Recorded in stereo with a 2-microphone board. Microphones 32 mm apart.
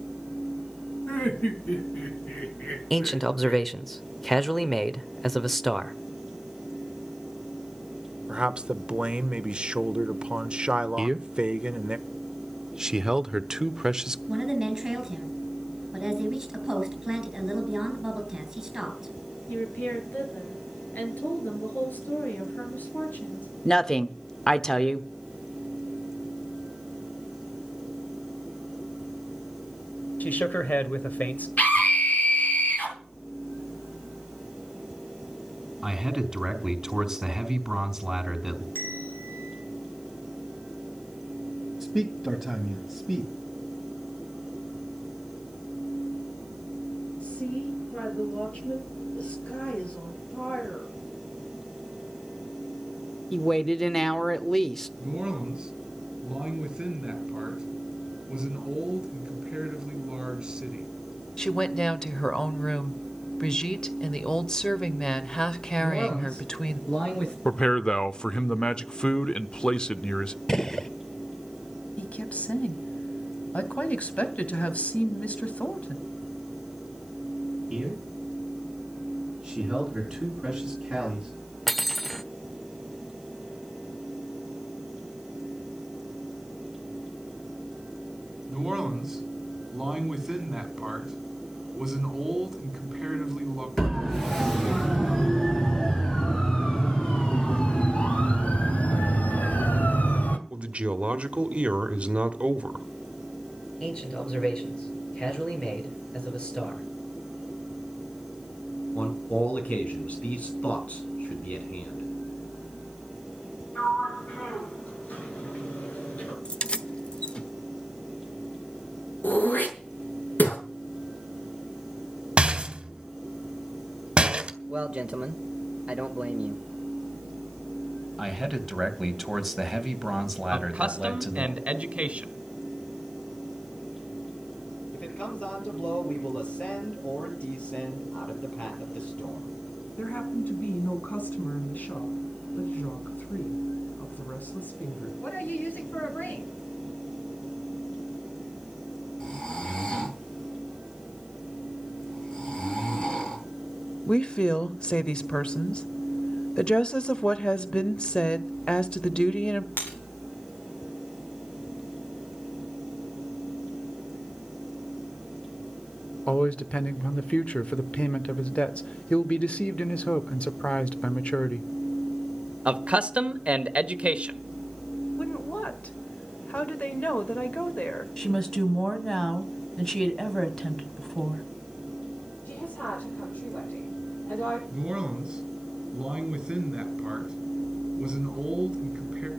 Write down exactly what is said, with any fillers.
Ancient observations, casually made as of a star. Perhaps the blame may be shouldered upon Shylock, Here? Fagin, and their... She held her two precious... One of the men trailed him, but as they reached a post planted a little beyond the bubble tents, he stopped. He repaired thither and told them the whole story of her misfortunes. Nothing, I tell you. She shook her head with a faint... I headed directly towards the heavy bronze ladder that... Speak, D'Artagnan, speak. See, cried the watchman, the sky is on fire. He waited an hour at least. New Orleans, lying within that part, was an old and comparatively large city. She went down to her own room. Brigitte and the old serving man half carrying her between... Lying with... Prepare thou for him the magic food and place it near his... He kept saying, I quite expected to have seen Mister Thornton. Here, she held her two precious callies. New Orleans, lying within that part, was an old and comparatively large... The geological era is not over. Ancient observations, casually made as of a star. On all occasions, these thoughts should be at hand. Well, gentlemen, I don't blame you. I headed directly towards the heavy bronze ladder that led to the... and education. If it comes on to blow, we will ascend or descend out of the path of the storm. There happened to be no customer in the shop, but Jacques three of the Restless Finger. What are you using for a brain? We feel, say these persons, the justice of what has been said as to the duty and... Always depending upon the future for the payment of his debts, he will be deceived in his hope and surprised by maturity. Of custom and education. Wouldn't what? How do they know that I go there? She must do more now than she had ever attempted before. She has had a country wedding. And I... New Orleans, lying within that part, was an old and compared...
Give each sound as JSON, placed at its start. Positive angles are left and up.
{"t": 1.1, "sound": "laughter", "side_deg": 50, "distance_m": 5.0}
{"t": 2.9, "sound": "a man speaking", "side_deg": 5, "distance_m": 1.2}
{"t": 8.3, "sound": "a man speaking", "side_deg": -35, "distance_m": 1.0}
{"t": 11.0, "sound": "a man speaking", "side_deg": -20, "distance_m": 0.8}
{"t": 14.3, "sound": "a woman speaking", "side_deg": -15, "distance_m": 8.0}
{"t": 19.5, "sound": "a woman speaking", "side_deg": 65, "distance_m": 7.5}
{"t": 23.6, "sound": "a woman speaking", "side_deg": 15, "distance_m": 1.0}
{"t": 30.2, "sound": "a man speaking", "side_deg": 60, "distance_m": 1.8}
{"t": 31.6, "sound": "a scream", "side_deg": 55, "distance_m": 8.0}
{"t": 35.8, "sound": "a man speaking", "side_deg": -15, "distance_m": 4.0}
{"t": 38.8, "sound": "a bell", "side_deg": 75, "distance_m": 4.0}
{"t": 41.8, "sound": "a man speaking", "side_deg": 0, "distance_m": 2.5}
{"t": 47.2, "sound": "a woman speaking", "side_deg": 40, "distance_m": 7.0}
{"t": 53.3, "sound": "a woman speaking", "side_deg": 10, "distance_m": 1.0}
{"t": 55.0, "sound": "a man speaking", "side_deg": -25, "distance_m": 4.5}
{"t": 61.4, "sound": "a woman speaking", "side_deg": 20, "distance_m": 1.4}
{"t": 65.8, "sound": "a man speaking", "side_deg": 30, "distance_m": 7.5}
{"t": 67.5, "sound": "a man speaking", "side_deg": 25, "distance_m": 0.7}
{"t": 70.5, "sound": "a gunshot", "side_deg": 15, "distance_m": 0.8}
{"t": 72.0, "sound": "a woman speaking", "side_deg": 45, "distance_m": 2.0}
{"t": 77.7, "sound": "a man speaking", "side_deg": -5, "distance_m": 4.5}
{"t": 81.7, "sound": "cutlery clinking", "side_deg": 0, "distance_m": 0.5}
{"t": 88.5, "sound": "a man speaking", "side_deg": -10, "distance_m": 4.5}
{"t": 93.8, "sound": "a siren", "side_deg": 15, "distance_m": 8.5}
{"t": 100.5, "sound": "a man speaking", "side_deg": -45, "distance_m": 1.7}
{"t": 103.8, "sound": "a man speaking", "side_deg": 25, "distance_m": 10.0}
{"t": 109.0, "sound": "a man speaking", "side_deg": 45, "distance_m": 4.0}
{"t": 113.8, "sound": "a sliding door", "side_deg": 50, "distance_m": 8.5}
{"t": 116.5, "sound": "keys jangling", "side_deg": 35, "distance_m": 1.0}
{"t": 119.2, "sound": "throat clearing", "side_deg": 70, "distance_m": 6.5}
{"t": 122.4, "sound": "a rattle", "side_deg": -35, "distance_m": 2.0}
{"t": 124.7, "sound": "a man speaking", "side_deg": -30, "distance_m": 1.1}
{"t": 128.2, "sound": "a man speaking", "side_deg": 0, "distance_m": 3.0}
{"t": 130.5, "sound": "a man speaking", "side_deg": -40, "distance_m": 2.0}
{"t": 134.9, "sound": "a man speaking", "side_deg": 40, "distance_m": 10.0}
{"t": 140.0, "sound": "a woman speaking", "side_deg": 65, "distance_m": 4.5}
{"t": 145.2, "sound": "a woman speaking", "side_deg": 80, "distance_m": 6.0}
{"t": 149.2, "sound": "snoring", "side_deg": 25, "distance_m": 9.5}
{"t": 154.1, "sound": "a woman speaking", "side_deg": 30, "distance_m": 1.3}
{"t": 159.8, "sound": "breaking glass", "side_deg": 85, "distance_m": 9.0}
{"t": 166.3, "sound": "a man speaking", "side_deg": 40, "distance_m": 1.1}
{"t": 172.7, "sound": "a man speaking", "side_deg": -40, "distance_m": 1.3}
{"t": 175.2, "sound": "a woman speaking", "side_deg": 50, "distance_m": 1.9}
{"t": 178.2, "sound": "a woman speaking", "side_deg": 15, "distance_m": 3.0}
{"t": 182.4, "sound": "a woman speaking", "side_deg": 55, "distance_m": 9.5}
{"t": 184.7, "sound": "a man speaking", "side_deg": -30, "distance_m": 4.0}